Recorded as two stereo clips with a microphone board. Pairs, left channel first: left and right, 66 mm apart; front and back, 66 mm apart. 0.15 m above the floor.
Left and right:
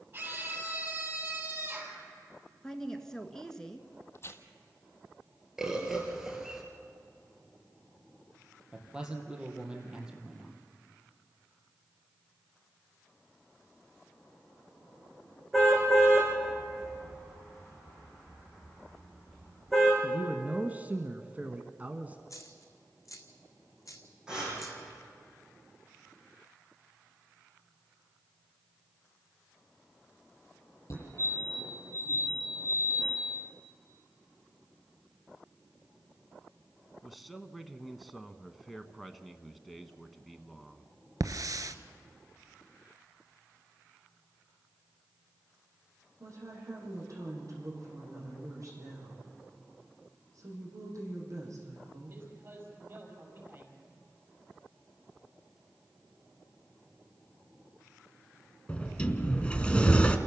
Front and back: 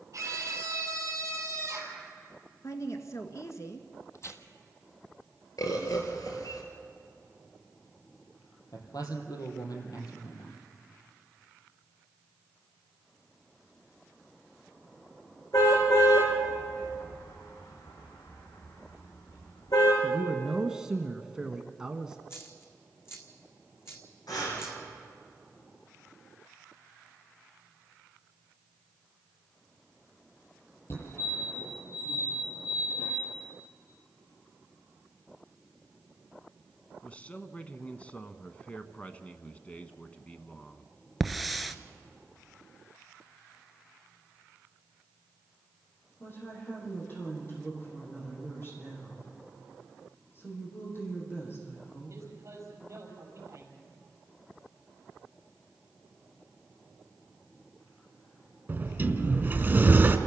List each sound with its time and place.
0.1 s a scream: 140° right, 5 m
2.6 s a woman speaking: 10° left, 1.7 m
4.1 s tearing paper: 40° left, 1.2 m
5.6 s a bird: 10° right, 3 m
8.7 s a man speaking: 15° right, 4 m
15.5 s a car horn: 5° right, 5.5 m
20.0 s a man speaking: 115° right, 1.1 m
22.3 s a dropped coin: 50° left, 1.6 m
24.3 s breathing: 10° right, 8 m
30.9 s a fire alarm: 45° left, 7 m
37.0 s a man speaking: 5° right, 1.1 m
41.2 s a hiss: 90° right, 0.9 m
46.2 s a woman speaking: 55° right, 7.5 m
52.1 s a man speaking: 140° right, 5 m
58.7 s a sliding door: 150° left, 1.3 m